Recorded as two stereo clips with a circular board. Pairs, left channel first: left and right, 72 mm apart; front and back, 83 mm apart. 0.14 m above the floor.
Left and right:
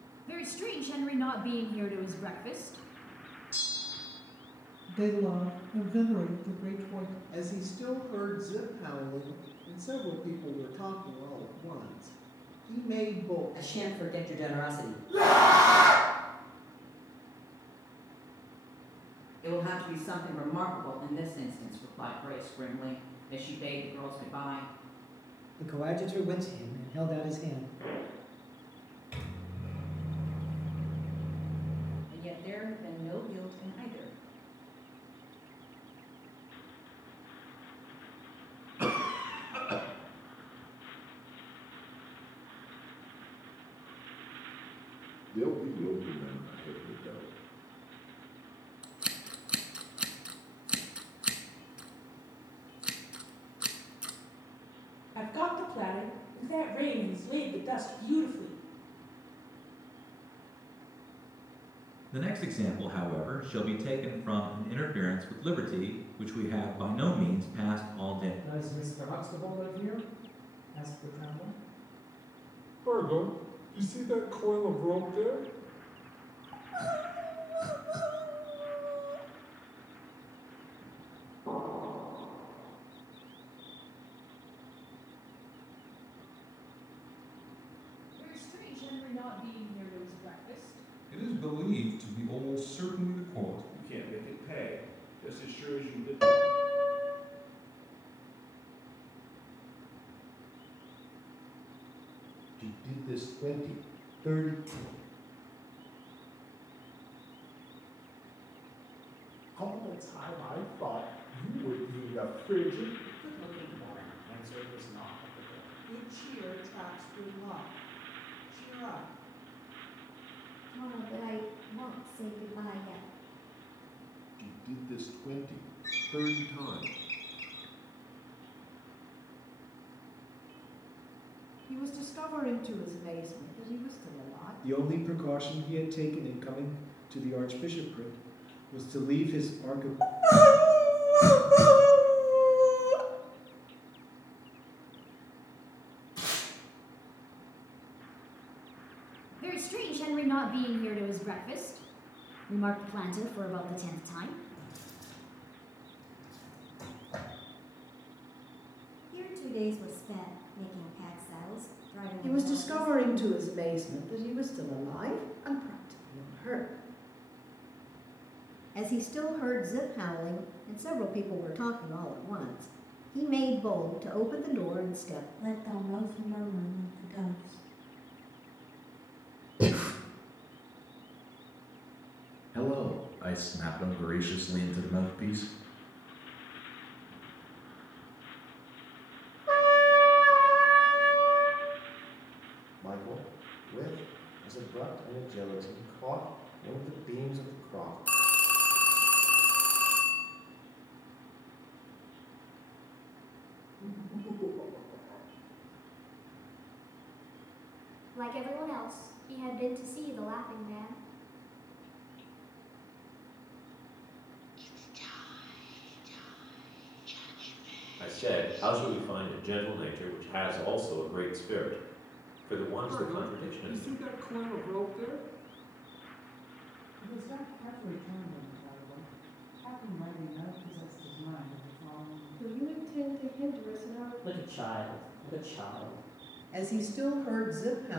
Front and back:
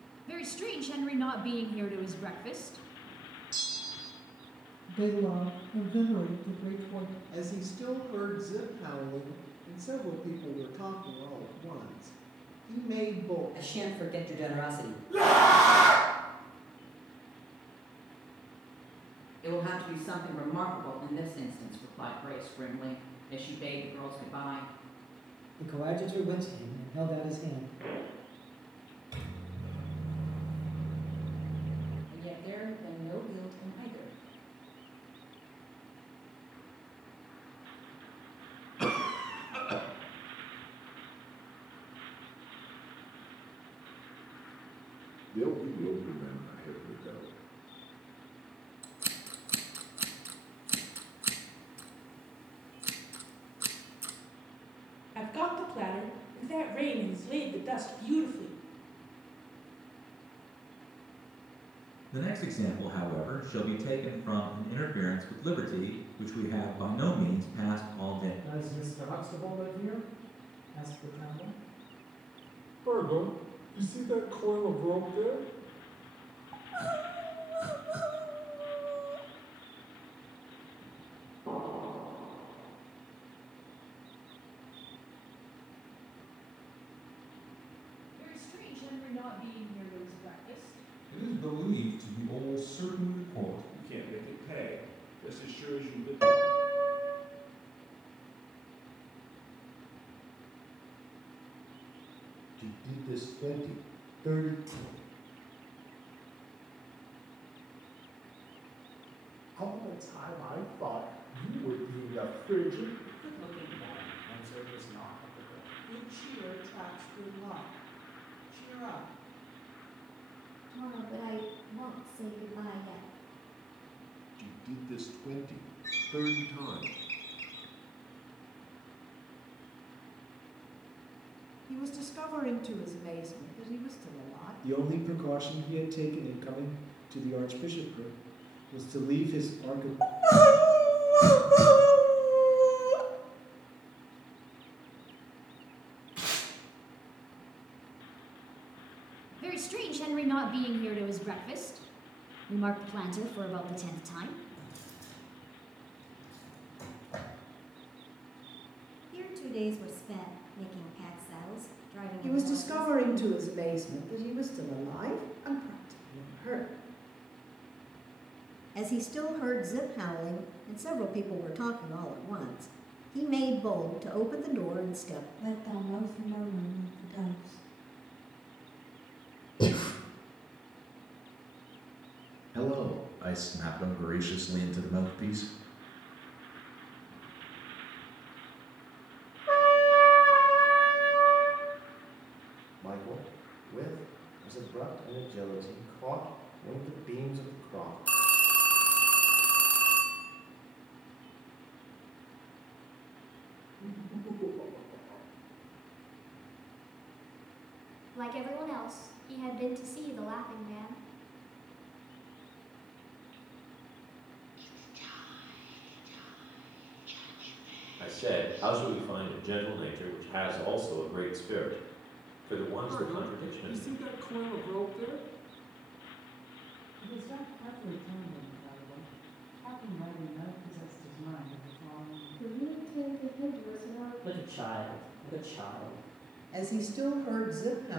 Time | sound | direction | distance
0.3 | a woman speaking | 75° left | 1.1 m
3.5 | a bell | 155° right | 2 m
4.9 | a woman speaking | 10° right | 2 m
7.3 | a woman speaking | 135° left | 3 m
13.5 | a man speaking | 120° left | 3.5 m
15.1 | a scream | 85° left | 4 m
19.4 | a woman speaking | 65° left | 1.8 m
25.6 | a man speaking | 175° right | 2.5 m
27.8 | a pop | 90° left | 3 m
29.1 | a microwave | 165° right | 3 m
32.1 | a woman speaking | 155° left | 2.5 m
38.8 | a cough | 80° right | 1.6 m
45.3 | a man speaking | 125° left | 4.5 m
48.8 | scissors | 155° right | 0.6 m
55.1 | a woman speaking | 90° left | 3 m
62.1 | a man speaking | 15° right | 2 m
68.4 | a woman speaking | 120° left | 4 m
72.8 | a man speaking | 170° right | 3 m
76.5 | crying | 110° right | 0.8 m
81.5 | an explosion | 135° left | 1.6 m
88.2 | a woman speaking | 80° left | 3.5 m
91.1 | a man speaking | 10° left | 3 m
93.7 | a man speaking | 140° left | 3.5 m
96.2 | a piano | 170° left | 1.2 m
102.6 | a man speaking | 155° right | 2.0 m
104.7 | a gunshot | 140° right | 1.8 m
109.6 | a man speaking | 140° left | 4 m
113.0 | a man speaking | 90° left | 5 m
115.8 | a woman speaking | 120° left | 3.5 m
120.7 | a woman speaking | 135° left | 4 m
124.4 | a man speaking | 105° left | 1.3 m
125.8 | a bird | 50° left | 0.7 m
131.7 | a woman speaking | 90° left | 1.4 m
134.6 | a man speaking | 160° left | 1.8 m
140.0 | crying | 45° left | 0.7 m
146.2 | tape being pulled | 105° left | 4 m
149.4 | a woman speaking | 100° left | 1.1 m
154.6 | a drawer | 60° left | 3 m
159.1 | a woman speaking | 95° left | 1.9 m
162.2 | a woman speaking | 155° right | 1.8 m
168.8 | a woman speaking | 95° left | 1.1 m
175.4 | a woman speaking | 35° left | 3 m
179.6 | breathing | 20° right | 1.1 m
182.5 | a man speaking | 140° left | 1.8 m
189.5 | a trumpet | 65° left | 3.5 m
192.8 | a man speaking | 115° left | 2.5 m
198.1 | a phone ringing | 50° left | 0.9 m
203.8 | laughter | 155° left | 3.5 m
208.2 | a woman speaking | 100° right | 1.7 m
214.6 | whispering | 160° left | 1.0 m
218.0 | a man speaking | 140° left | 3 m
222.9 | a man speaking | 90° right | 1.0 m
227.0 | a woman speaking | 105° left | 4.5 m
232.4 | a woman speaking | 5° right | 2.5 m
234.2 | a man speaking | 125° left | 4 m
236.5 | a woman speaking | 150° right | 2 m